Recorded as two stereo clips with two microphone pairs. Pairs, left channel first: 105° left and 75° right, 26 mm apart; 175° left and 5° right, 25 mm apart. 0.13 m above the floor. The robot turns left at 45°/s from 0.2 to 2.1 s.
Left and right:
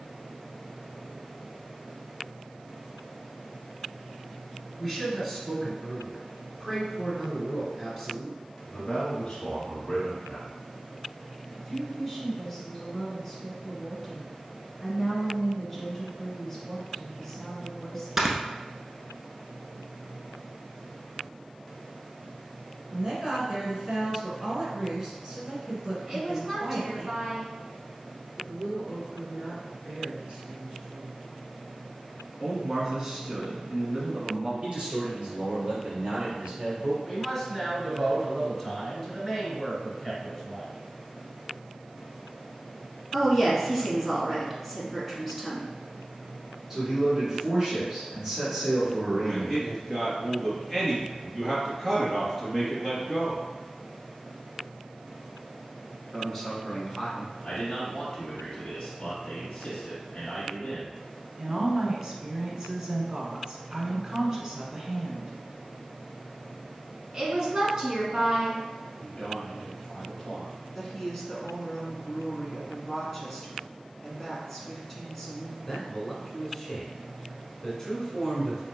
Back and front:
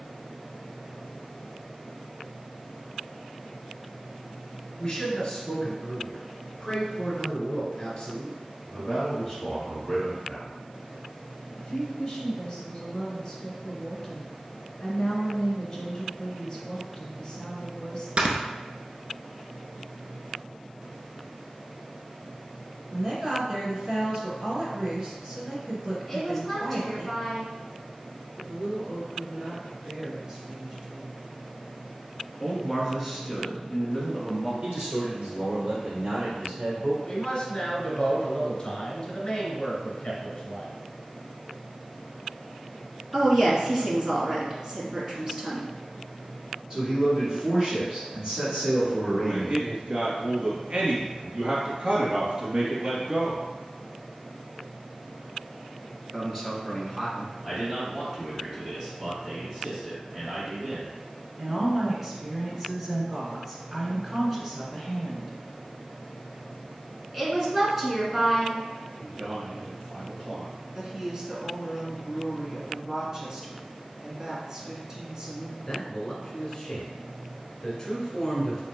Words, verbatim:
We should have spoken earlier. Prayed for another world, absolutely. The battle was fought on Raven Camp. A few fishing vessels alone spoke the water, and now only the gentle breeze wafted the sound of voices. When they got there, the fowls were all at roost, so they could look at them quietly. It was left nearby. The little oak could not bear its strange tone. Old Martha stood in the middle of a mob. He distorted his lower lip and nodded his head. But we must now devote a little time to the main work of Kepler's life. Oh yes, he seems all right, said Bertram's Tony. So he loaded four ships and set sail for Arabia. When it got hold of anything, you have to cut it off to make it let go. Found himself growing hot. I did not want to agree to this, but they insisted, and I gave in. In all my experiences and thoughts, I am conscious of a hand. It was left here by... Dawn at five o'clock. That he is the owner of the brewery up in Rochester, and that's fifteen saloons. That voluptuous shape, the true form of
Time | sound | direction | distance
4.8 | a man speaking | 150° right | 1.3 m
8.7 | a man speaking | 90° left | 1.4 m
11.6 | a woman speaking | 165° left | 1.5 m
18.2 | snoring | straight ahead | 0.8 m
22.9 | a woman speaking | 20° right | 1.7 m
26.1 | a woman speaking | 95° right | 1.4 m
28.4 | a woman speaking | 55° right | 2.0 m
32.4 | a man speaking | 85° right | 1.1 m
34.6 | a man speaking | 25° right | 1.9 m
37.0 | a man speaking | 165° left | 1.6 m
43.1 | a woman speaking | 15° left | 1.3 m
46.7 | a man speaking | 15° right | 2.0 m
49.2 | a man speaking | 20° left | 2.0 m
56.1 | a man speaking | 35° left | 1.3 m
57.4 | a man speaking | 45° left | 1.6 m
61.4 | a woman speaking | 55° right | 1.2 m
67.1 | a woman speaking | 75° right | 1.2 m
69.0 | a man speaking | 50° left | 1.3 m
70.8 | a woman speaking | 30° left | 1.2 m
75.7 | a man speaking | 160° left | 1.1 m